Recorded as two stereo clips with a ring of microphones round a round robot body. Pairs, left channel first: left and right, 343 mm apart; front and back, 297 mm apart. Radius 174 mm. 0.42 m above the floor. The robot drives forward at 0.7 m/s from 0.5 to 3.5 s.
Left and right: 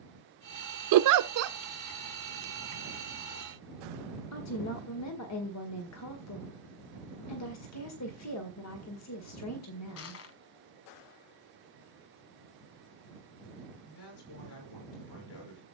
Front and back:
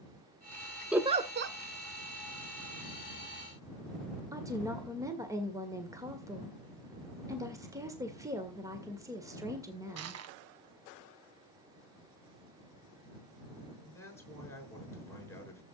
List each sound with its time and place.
0.9 s a giggle: 95° right, 0.6 m; by 1.6 s 135° right, 0.7 m
4.3 s a woman speaking: 105° left, 1.9 m
10.0 s crushing: 140° left, 0.9 m
13.8 s a man speaking: 80° left, 6.5 m